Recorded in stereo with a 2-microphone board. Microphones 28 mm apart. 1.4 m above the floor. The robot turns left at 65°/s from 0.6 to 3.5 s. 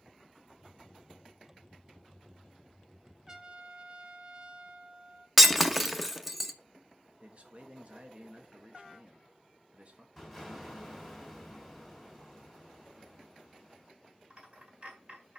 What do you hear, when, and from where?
3.3 s a trumpet: 15° right (ahead or behind), 0.9 m; by 5.3 s 30° right (ahead or behind), 0.9 m
5.4 s breaking glass: 5° right (ahead or behind), 0.7 m
7.2 s a man speaking: 45° right (ahead or behind), 1.4 m
10.2 s an explosion: 10° right (ahead or behind), 3.5 m
14.3 s a dropped coin: 35° right (ahead or behind), 2.0 m